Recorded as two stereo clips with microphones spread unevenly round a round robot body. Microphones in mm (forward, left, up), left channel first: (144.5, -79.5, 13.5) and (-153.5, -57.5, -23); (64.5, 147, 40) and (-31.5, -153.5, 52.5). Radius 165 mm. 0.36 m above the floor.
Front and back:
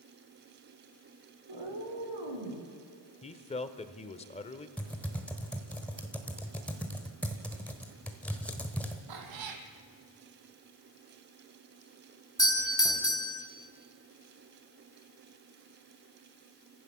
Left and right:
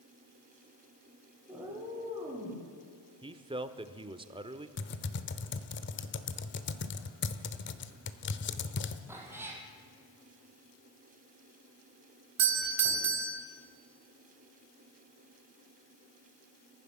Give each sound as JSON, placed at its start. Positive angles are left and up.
{"t": 1.5, "sound": "a cat meowing", "azimuth_deg": 170, "distance_m": 6.5}
{"t": 3.2, "sound": "a man speaking", "azimuth_deg": -55, "distance_m": 1.0}
{"t": 4.8, "sound": "typing on a keyboard", "azimuth_deg": 90, "distance_m": 1.1}
{"t": 9.1, "sound": "a cat meowing", "azimuth_deg": 170, "distance_m": 2.5}
{"t": 12.4, "sound": "a doorbell", "azimuth_deg": -85, "distance_m": 3.0}